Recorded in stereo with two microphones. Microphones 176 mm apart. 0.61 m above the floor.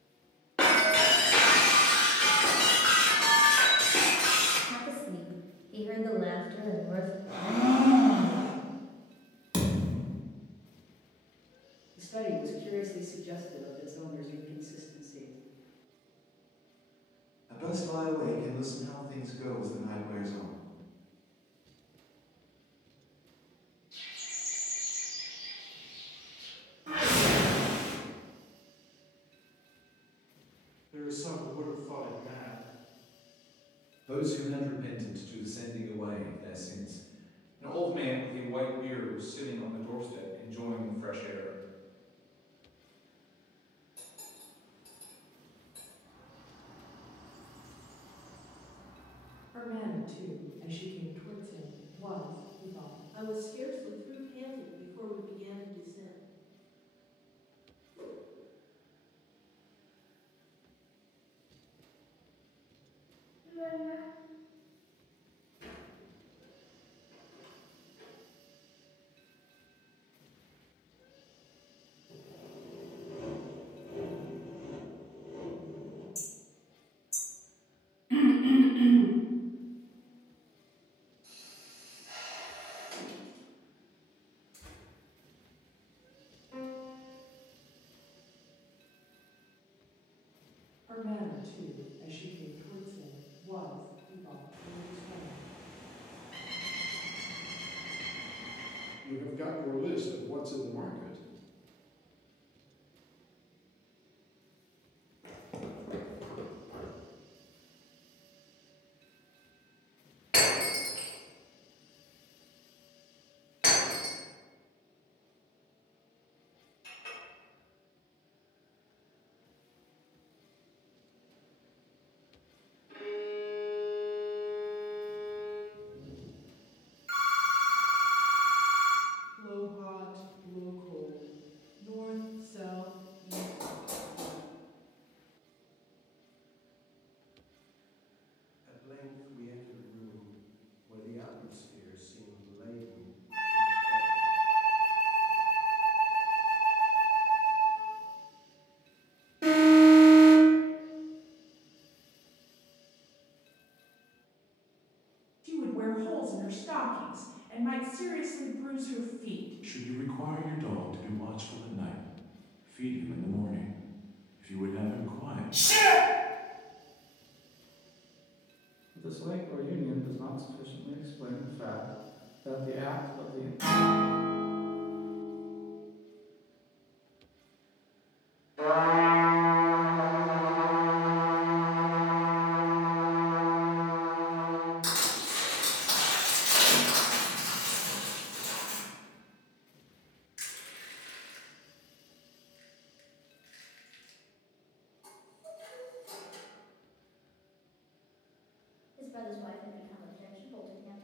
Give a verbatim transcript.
Half asleep, he heard the laughter and mirth. The study was curiously suggestive of its owner's inconsistency. I best lie awake and listen how things go as the night wears on. There are some who would have thought it mad. Those who had repented to the sending away of their sins. An old man with a white beard was sitting on the doorstep enjoying the fresh air. Her manner, too, as she came towards him, was, he thought. I was scarcely through panting before we began to descend. Her manner, too, as she came towards him, was, he thought, very strange. You have got your list of what's in the market. Holes in her stockings and might seriously bruise her feet. Should you require your dog to be watchful at night, feed him in the morning. If you would have him quiet. Shit! This link or union does not sufficiently explain the fact that the act of the brother's wife had become objectionable to him.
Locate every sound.
0.6 s breaking glass: 5° left (ahead or behind), 0.5 m
4.7 s a woman speaking: 5° left (ahead or behind), 0.5 m
7.3 s a blender: 70° left (ahead or behind), 1.1 m
9.5 s a thud: 25° right (ahead or behind), 0.6 m
12.0 s a man speaking: 55° left (ahead or behind), 1.9 m
17.5 s a man speaking: 15° left (ahead or behind), 0.9 m
23.9 s a bird: 60° left (ahead or behind), 1.4 m
26.9 s a whoosh: 45° right (ahead or behind), 0.7 m
30.9 s a man speaking: 35° right (ahead or behind), 0.8 m
34.1 s a man speaking: 30° left (ahead or behind), 1.1 m
37.6 s a man speaking: 35° left (ahead or behind), 1.4 m
44.0 s cutlery clinking: 65° left (ahead or behind), 1.5 m
46.0 s a bird: 60° left (ahead or behind), 1.2 m
49.5 s a woman speaking: 5° left (ahead or behind), 1.1 m
53.1 s a woman speaking: 35° right (ahead or behind), 0.8 m
58.0 s a whoosh: 5° right (ahead or behind), 1.1 m
63.4 s a child speaking: 35° left (ahead or behind), 2.0 m
65.6 s a sliding door: 75° left (ahead or behind), 0.7 m
72.1 s sawing: 55° left (ahead or behind), 0.6 m
76.2 s hammering: 20° left (ahead or behind), 0.6 m
78.1 s throat clearing: 25° left (ahead or behind), 1.6 m
81.2 s a pop: 60° right (ahead or behind), 0.6 m
84.5 s tearing paper: 35° right (ahead or behind), 1.4 m
86.5 s a piano: 55° left (ahead or behind), 1.4 m
90.9 s a woman speaking: 35° right (ahead or behind), 1.2 m
94.5 s a bird: centre (ahead or behind), 0.6 m
99.0 s a man speaking: centre (ahead or behind), 0.8 m
105.2 s footsteps: 20° right (ahead or behind), 0.6 m; by 107.1 s 55° left (ahead or behind), 1.1 m
110.3 s breaking glass: 55° left (ahead or behind), 1.0 m
116.8 s a clink: 65° left (ahead or behind), 1.5 m
122.9 s a violin: 55° left (ahead or behind), 1.5 m
125.7 s a whoosh: 55° right (ahead or behind), 1.1 m
127.1 s a phone ringing: 35° right (ahead or behind), 0.6 m
129.4 s a woman speaking: 10° left (ahead or behind), 0.6 m
133.3 s running footsteps: 35° left (ahead or behind), 1.2 m; by 134.4 s 25° left (ahead or behind), 1.7 m
138.7 s a man speaking: 10° left (ahead or behind), 0.9 m
143.3 s a flute: 25° left (ahead or behind), 1.8 m
149.4 s an alarm: 60° right (ahead or behind), 0.9 m
155.4 s a woman speaking: 15° left (ahead or behind), 0.6 m
159.6 s a man speaking: 5° right (ahead or behind), 0.6 m
165.5 s a shout: 35° left (ahead or behind), 1.8 m
168.9 s a man speaking: 15° right (ahead or behind), 0.7 m
173.6 s a guitar: 15° right (ahead or behind), 1.1 m
178.6 s a trumpet: 65° left (ahead or behind), 1.7 m
184.8 s crushing: 25° left (ahead or behind), 1.6 m
190.4 s crushing: 70° left (ahead or behind), 0.6 m
195.0 s a chime: 30° left (ahead or behind), 1.6 m
199.0 s a woman speaking: 25° left (ahead or behind), 0.9 m